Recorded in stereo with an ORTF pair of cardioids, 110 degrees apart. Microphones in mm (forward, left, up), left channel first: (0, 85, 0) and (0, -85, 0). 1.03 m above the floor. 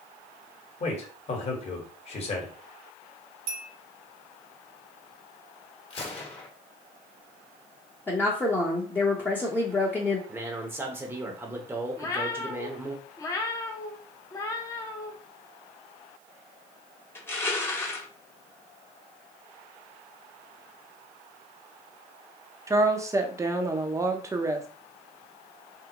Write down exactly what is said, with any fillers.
"Wait, I'll help you," she said. But not for long. They were presently broken in. Man on subsidy or public dole could go to demand more. Charles sat down on a log to rest.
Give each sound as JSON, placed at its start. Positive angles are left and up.
{"t": 0.8, "sound": "a man speaking", "azimuth_deg": 40, "distance_m": 1.3}
{"t": 3.5, "sound": "a bell", "azimuth_deg": -65, "distance_m": 1.1}
{"t": 5.9, "sound": "a gunshot", "azimuth_deg": 35, "distance_m": 1.2}
{"t": 8.1, "sound": "a woman speaking", "azimuth_deg": 10, "distance_m": 0.7}
{"t": 10.3, "sound": "a man speaking", "azimuth_deg": -15, "distance_m": 0.8}
{"t": 12.0, "sound": "a cat meowing", "azimuth_deg": 20, "distance_m": 0.7}
{"t": 17.1, "sound": "crushing", "azimuth_deg": 15, "distance_m": 0.8}
{"t": 22.7, "sound": "a woman speaking", "azimuth_deg": -20, "distance_m": 0.5}